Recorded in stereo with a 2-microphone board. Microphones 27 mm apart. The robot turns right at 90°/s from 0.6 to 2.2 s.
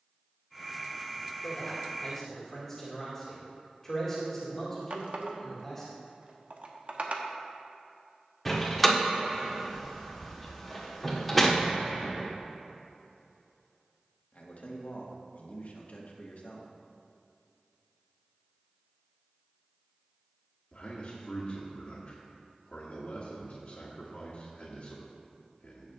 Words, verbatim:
Yeah, I used to befriend's generosity. Teresa was the most gifted and passive. I will tell you all, and you shall judge for yourself. The highest fruits of production are in the lessons of sacrifice and discipline, in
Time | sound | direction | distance
1.4 | a man speaking | 100° left | 2 m
4.9 | a running tap | 50° right (ahead or behind) | 1.0 m
8.4 | a door slam | centre (ahead or behind) | 1.4 m
14.3 | a man speaking | 65° left (ahead or behind) | 1.5 m
20.7 | a man speaking | 50° left (ahead or behind) | 1.8 m